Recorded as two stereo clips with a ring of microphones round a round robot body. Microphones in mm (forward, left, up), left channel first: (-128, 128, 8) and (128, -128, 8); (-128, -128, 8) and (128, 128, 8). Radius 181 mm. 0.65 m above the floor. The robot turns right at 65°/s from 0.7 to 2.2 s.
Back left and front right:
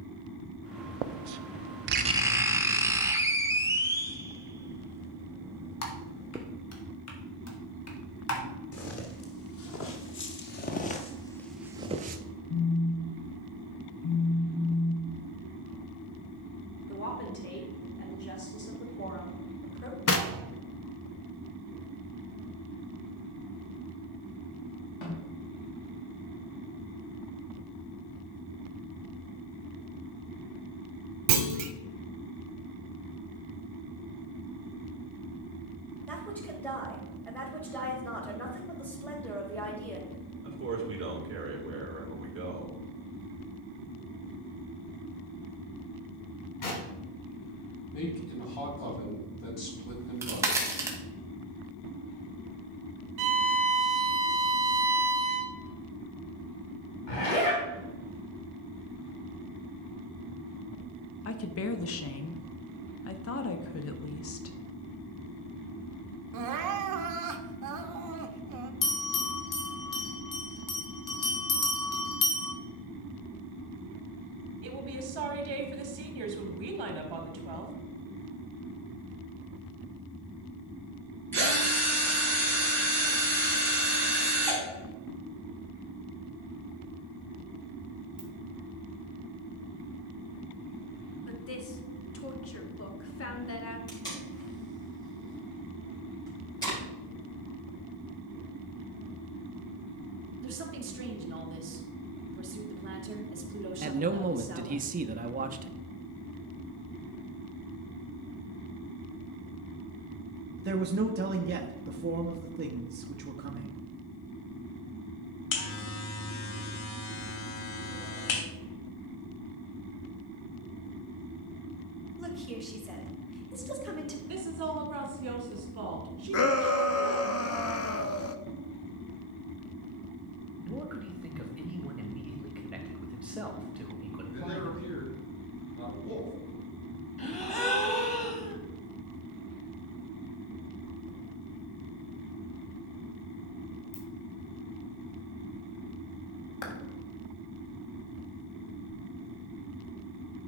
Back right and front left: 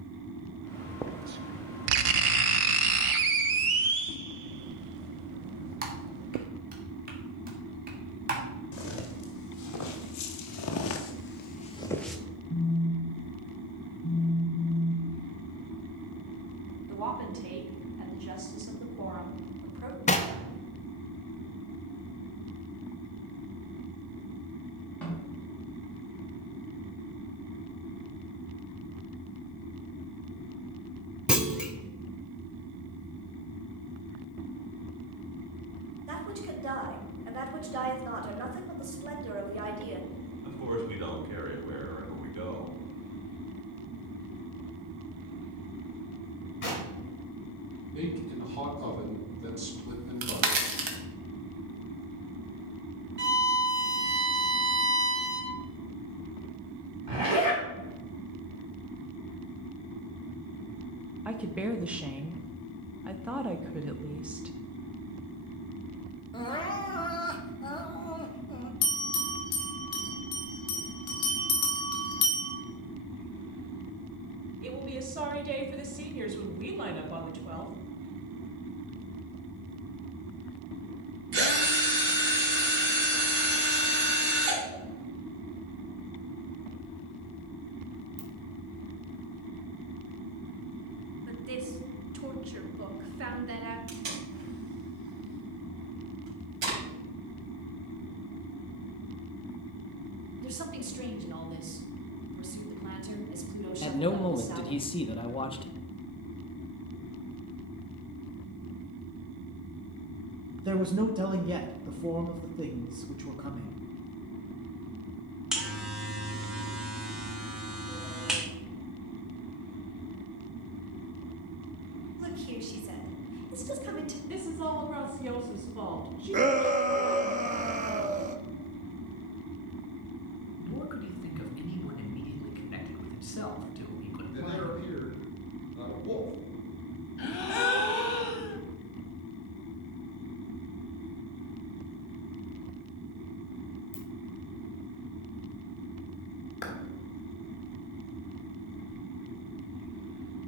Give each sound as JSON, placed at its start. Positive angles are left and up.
{"t": 1.0, "sound": "writing", "azimuth_deg": -40, "distance_m": 0.5}
{"t": 5.8, "sound": "typing on a keyboard", "azimuth_deg": 105, "distance_m": 1.7}
{"t": 8.7, "sound": "footsteps", "azimuth_deg": -175, "distance_m": 1.8}
{"t": 12.5, "sound": "a phone buzzing", "azimuth_deg": 145, "distance_m": 0.7}
{"t": 16.9, "sound": "a woman speaking", "azimuth_deg": 75, "distance_m": 2.5}
{"t": 20.1, "sound": "knocking", "azimuth_deg": 165, "distance_m": 0.7}
{"t": 25.0, "sound": "a snare drum", "azimuth_deg": 140, "distance_m": 4.0}
{"t": 31.3, "sound": "a clunk", "azimuth_deg": -45, "distance_m": 0.7}
{"t": 36.1, "sound": "a woman speaking", "azimuth_deg": 50, "distance_m": 3.0}
{"t": 40.4, "sound": "a man speaking", "azimuth_deg": 10, "distance_m": 2.5}
{"t": 46.6, "sound": "knocking", "azimuth_deg": 165, "distance_m": 5.0}
{"t": 47.9, "sound": "a man speaking", "azimuth_deg": 120, "distance_m": 4.0}
{"t": 49.9, "sound": "a crack", "azimuth_deg": 40, "distance_m": 1.7}
{"t": 53.2, "sound": "a violin", "azimuth_deg": -15, "distance_m": 1.4}
{"t": 57.1, "sound": "a zipper", "azimuth_deg": 120, "distance_m": 4.5}
{"t": 61.2, "sound": "a woman speaking", "azimuth_deg": 130, "distance_m": 0.7}
{"t": 66.3, "sound": "crying", "azimuth_deg": -60, "distance_m": 0.8}
{"t": 68.8, "sound": "a bell", "azimuth_deg": 175, "distance_m": 2.0}
{"t": 74.6, "sound": "a woman speaking", "azimuth_deg": -20, "distance_m": 2.0}
{"t": 81.3, "sound": "a drill", "azimuth_deg": 50, "distance_m": 4.0}
{"t": 88.2, "sound": "a ringtone", "azimuth_deg": 45, "distance_m": 1.9}
{"t": 91.3, "sound": "a woman speaking", "azimuth_deg": 90, "distance_m": 1.4}
{"t": 93.9, "sound": "tape being pulled", "azimuth_deg": 55, "distance_m": 3.5}
{"t": 100.4, "sound": "a woman speaking", "azimuth_deg": 10, "distance_m": 1.8}
{"t": 103.8, "sound": "a man speaking", "azimuth_deg": -80, "distance_m": 0.6}
{"t": 110.6, "sound": "a man speaking", "azimuth_deg": -20, "distance_m": 0.8}
{"t": 115.5, "sound": "a buzzer", "azimuth_deg": 135, "distance_m": 1.4}
{"t": 122.2, "sound": "a woman speaking", "azimuth_deg": 45, "distance_m": 1.7}
{"t": 124.3, "sound": "a woman speaking", "azimuth_deg": -25, "distance_m": 2.5}
{"t": 126.3, "sound": "a shout", "azimuth_deg": 105, "distance_m": 0.7}
{"t": 130.6, "sound": "a man speaking", "azimuth_deg": -130, "distance_m": 1.2}
{"t": 134.3, "sound": "a man speaking", "azimuth_deg": 180, "distance_m": 5.0}
{"t": 137.2, "sound": "a gasp", "azimuth_deg": -155, "distance_m": 1.3}
{"t": 143.9, "sound": "a ringtone", "azimuth_deg": 180, "distance_m": 3.5}
{"t": 146.6, "sound": "a clap", "azimuth_deg": 165, "distance_m": 1.9}